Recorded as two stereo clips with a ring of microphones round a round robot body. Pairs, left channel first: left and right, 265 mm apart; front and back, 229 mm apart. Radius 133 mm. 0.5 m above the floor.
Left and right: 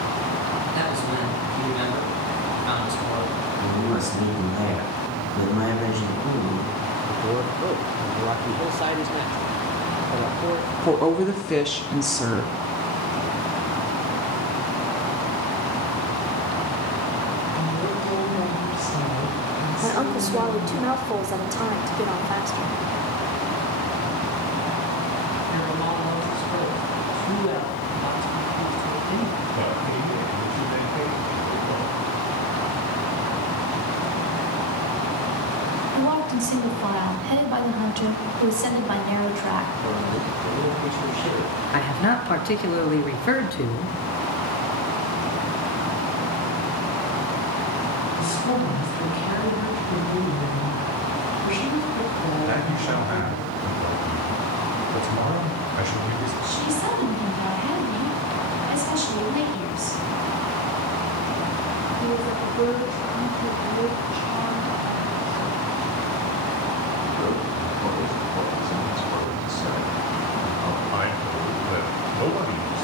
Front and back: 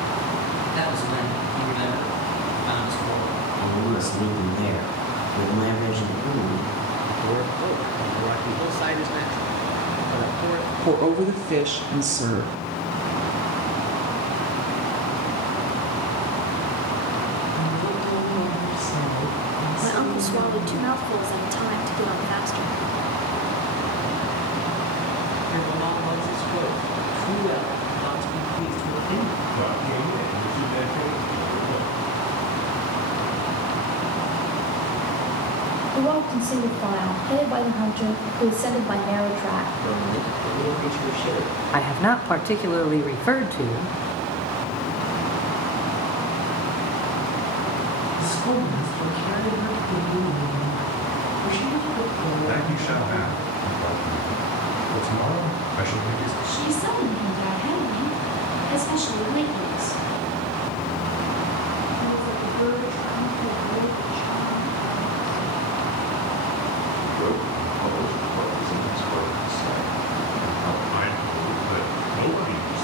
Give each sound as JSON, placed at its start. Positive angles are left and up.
{"t": 0.7, "sound": "a man speaking", "azimuth_deg": -65, "distance_m": 5.0}
{"t": 3.6, "sound": "a man speaking", "azimuth_deg": -10, "distance_m": 4.5}
{"t": 7.1, "sound": "a man speaking", "azimuth_deg": -150, "distance_m": 1.0}
{"t": 10.8, "sound": "a woman speaking", "azimuth_deg": 180, "distance_m": 0.7}
{"t": 17.6, "sound": "a woman speaking", "azimuth_deg": 25, "distance_m": 2.5}
{"t": 19.8, "sound": "a woman speaking", "azimuth_deg": -165, "distance_m": 1.2}
{"t": 25.5, "sound": "a woman speaking", "azimuth_deg": 15, "distance_m": 3.0}
{"t": 29.5, "sound": "a man speaking", "azimuth_deg": -40, "distance_m": 3.5}
{"t": 36.0, "sound": "a woman speaking", "azimuth_deg": -95, "distance_m": 1.8}
{"t": 39.8, "sound": "a man speaking", "azimuth_deg": -15, "distance_m": 7.5}
{"t": 41.7, "sound": "a man speaking", "azimuth_deg": 75, "distance_m": 1.0}
{"t": 48.2, "sound": "a woman speaking", "azimuth_deg": 30, "distance_m": 3.5}
{"t": 52.4, "sound": "a man speaking", "azimuth_deg": -50, "distance_m": 3.0}
{"t": 56.4, "sound": "a woman speaking", "azimuth_deg": -70, "distance_m": 5.5}
{"t": 62.0, "sound": "a woman speaking", "azimuth_deg": -40, "distance_m": 6.0}
{"t": 67.0, "sound": "a man speaking", "azimuth_deg": -10, "distance_m": 4.0}
{"t": 70.9, "sound": "a man speaking", "azimuth_deg": -20, "distance_m": 2.5}